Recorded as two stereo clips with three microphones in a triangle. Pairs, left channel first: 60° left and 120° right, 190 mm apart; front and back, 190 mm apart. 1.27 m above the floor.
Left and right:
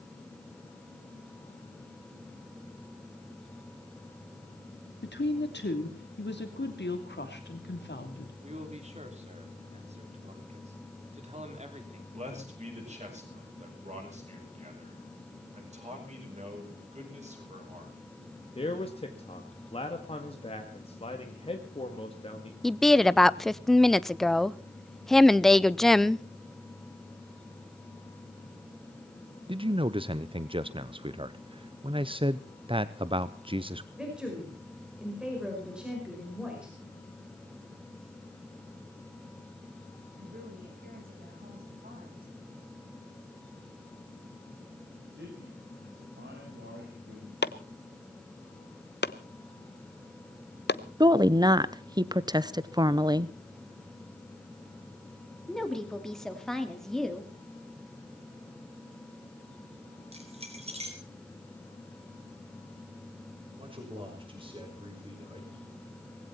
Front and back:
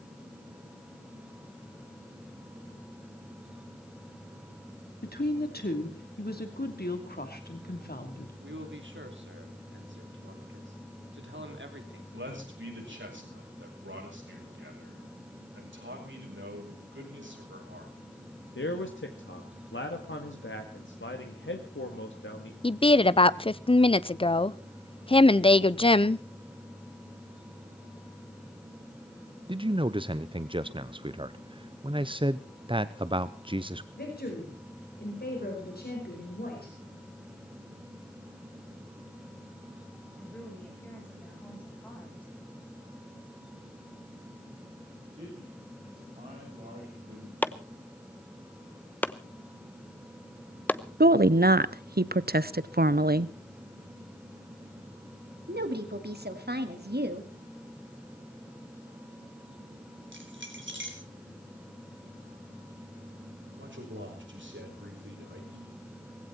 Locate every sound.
5.0 s a woman speaking: 35° left, 3 m
8.4 s a man speaking: 175° right, 3.5 m
12.1 s a man speaking: 175° right, 7 m
18.6 s a man speaking: straight ahead, 1.8 m
22.6 s a woman speaking: 25° right, 0.5 m
29.5 s a man speaking: 150° right, 0.6 m
34.0 s a woman speaking: 35° right, 5 m
40.2 s a woman speaking: 80° right, 9.5 m
45.1 s a man speaking: 120° right, 7 m
47.4 s chopping: 80° left, 0.8 m
51.0 s a woman speaking: straight behind, 0.6 m
55.5 s a woman speaking: 150° left, 2 m
60.1 s keys jangling: 175° right, 3.5 m
63.6 s a man speaking: 175° left, 6 m